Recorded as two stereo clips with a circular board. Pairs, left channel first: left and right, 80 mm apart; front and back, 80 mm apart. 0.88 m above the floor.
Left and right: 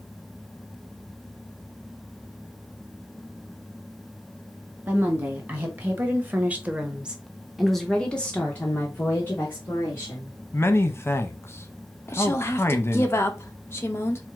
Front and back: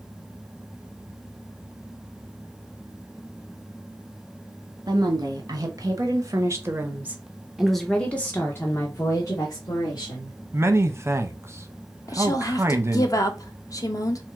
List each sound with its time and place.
4.9 s a woman speaking: 150° right, 1.6 m; by 10.4 s 30° left, 1.5 m
10.5 s a man speaking: 140° left, 0.7 m
12.1 s a woman speaking: 35° left, 0.8 m